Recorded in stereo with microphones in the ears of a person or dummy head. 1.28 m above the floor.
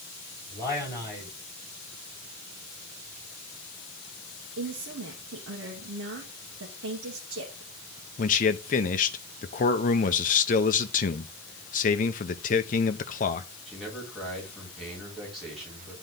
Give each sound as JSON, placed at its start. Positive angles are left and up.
{"t": 0.5, "sound": "a man speaking", "side_deg": 15, "distance_m": 7.0}
{"t": 4.6, "sound": "a woman speaking", "side_deg": -65, "distance_m": 1.9}
{"t": 8.2, "sound": "a man speaking", "side_deg": 35, "distance_m": 0.6}
{"t": 13.7, "sound": "a man speaking", "side_deg": 0, "distance_m": 3.5}